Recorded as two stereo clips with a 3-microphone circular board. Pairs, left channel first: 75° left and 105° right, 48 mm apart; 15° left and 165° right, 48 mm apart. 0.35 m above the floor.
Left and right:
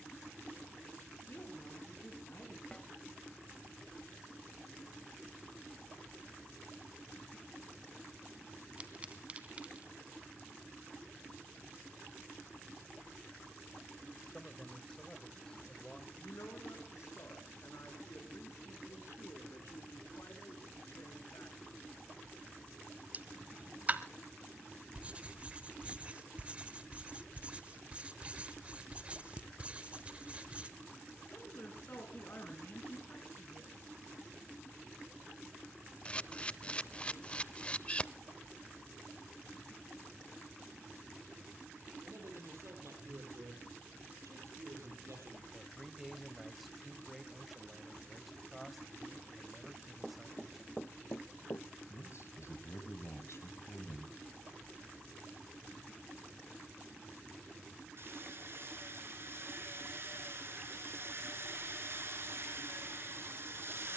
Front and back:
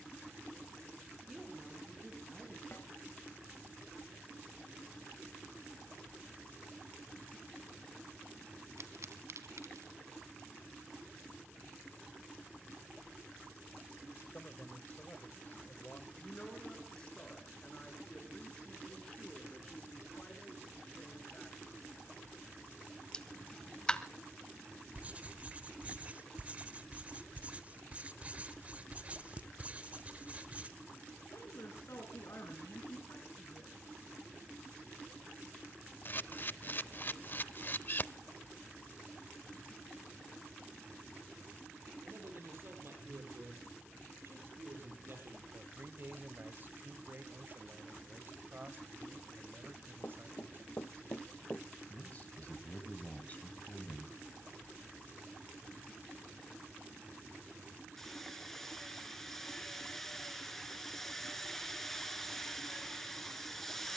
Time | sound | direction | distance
1.1 | a woman speaking | 110° left | 4.5 m
2.7 | a snare drum | 10° left | 1.4 m
8.8 | a pop | 170° right | 2.5 m
14.3 | a man speaking | 5° left | 1.2 m
16.2 | a woman speaking | 85° left | 4.5 m
23.1 | a pop | 55° right | 1.1 m
24.9 | writing | 140° right | 0.9 m
31.3 | a woman speaking | 30° left | 3.5 m
36.0 | a camera shutter | 20° left | 0.6 m
42.0 | a man speaking | 125° right | 8.5 m
45.5 | a man speaking | 165° left | 1.5 m
49.6 | running footsteps | 20° right | 1.7 m
51.9 | a man speaking | 70° left | 2.5 m
58.0 | hammering | 70° right | 3.5 m